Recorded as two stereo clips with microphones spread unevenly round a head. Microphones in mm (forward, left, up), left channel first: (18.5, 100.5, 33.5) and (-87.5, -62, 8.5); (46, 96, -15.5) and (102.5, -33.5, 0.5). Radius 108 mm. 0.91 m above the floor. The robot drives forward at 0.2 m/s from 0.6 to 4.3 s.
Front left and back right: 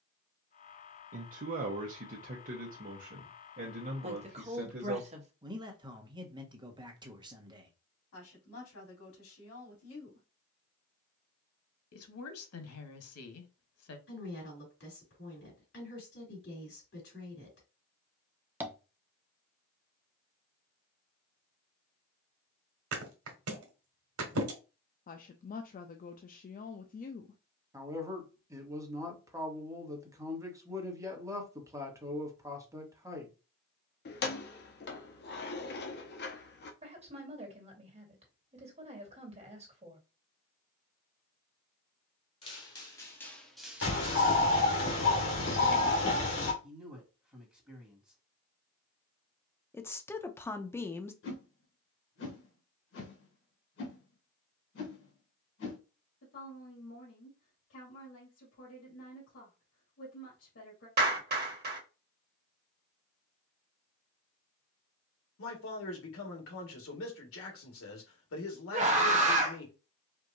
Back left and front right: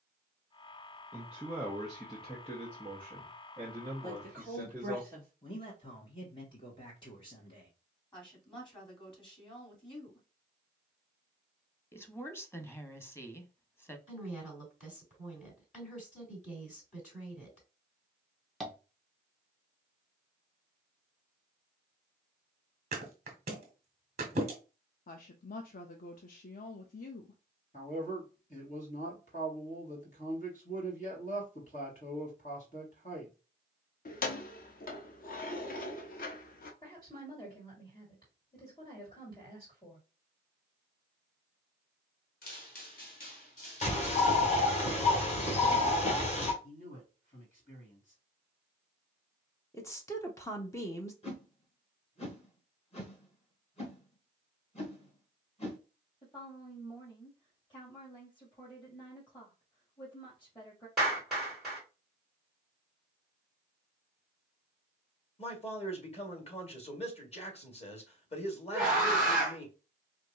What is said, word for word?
In two hours, he detected its motion, and in a Like month the he sent cold his al- breath of When he left home, he had meant to go back to her someday. I should much rather go to Chillon with you. It's worse than heresy, said Henrietta looked disappointed, and her steady gaze betrayed it. I should much rather go to Chillon with you. However, it was not probable that the convicts would have yet left the plateau of Prospect Height. Perhaps my mother can let me have it. It is what I have come to ask for. He knew it from experience. It stood upon beams. The following morning, Count Marlanx reported at nine o'clock with much better gra- My father has become unconscious, so Mister Jackson says, but his last words were to me.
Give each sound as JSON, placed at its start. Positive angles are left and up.
{"t": 1.1, "sound": "a man speaking", "azimuth_deg": -155, "distance_m": 0.6}
{"t": 4.0, "sound": "a woman speaking", "azimuth_deg": -175, "distance_m": 1.4}
{"t": 5.4, "sound": "a man speaking", "azimuth_deg": 175, "distance_m": 1.2}
{"t": 8.1, "sound": "a woman speaking", "azimuth_deg": 60, "distance_m": 3.0}
{"t": 11.9, "sound": "a woman speaking", "azimuth_deg": 40, "distance_m": 1.1}
{"t": 14.1, "sound": "a woman speaking", "azimuth_deg": 90, "distance_m": 3.5}
{"t": 18.6, "sound": "tapping", "azimuth_deg": -175, "distance_m": 0.6}
{"t": 22.9, "sound": "a thud", "azimuth_deg": -115, "distance_m": 1.2}
{"t": 25.1, "sound": "a woman speaking", "azimuth_deg": 105, "distance_m": 0.5}
{"t": 27.7, "sound": "a man speaking", "azimuth_deg": 165, "distance_m": 1.4}
{"t": 34.0, "sound": "keys jangling", "azimuth_deg": 95, "distance_m": 0.8}
{"t": 36.8, "sound": "a woman speaking", "azimuth_deg": 180, "distance_m": 2.0}
{"t": 42.4, "sound": "footsteps", "azimuth_deg": 115, "distance_m": 2.0}
{"t": 43.8, "sound": "a bird", "azimuth_deg": 70, "distance_m": 1.6}
{"t": 46.6, "sound": "a man speaking", "azimuth_deg": 155, "distance_m": 1.9}
{"t": 49.7, "sound": "a woman speaking", "azimuth_deg": 135, "distance_m": 0.6}
{"t": 51.2, "sound": "a whoosh", "azimuth_deg": 70, "distance_m": 2.0}
{"t": 56.2, "sound": "a woman speaking", "azimuth_deg": 65, "distance_m": 1.9}
{"t": 61.0, "sound": "a clap", "azimuth_deg": -155, "distance_m": 1.5}
{"t": 65.4, "sound": "a man speaking", "azimuth_deg": 70, "distance_m": 1.6}
{"t": 68.7, "sound": "a scream", "azimuth_deg": -155, "distance_m": 1.0}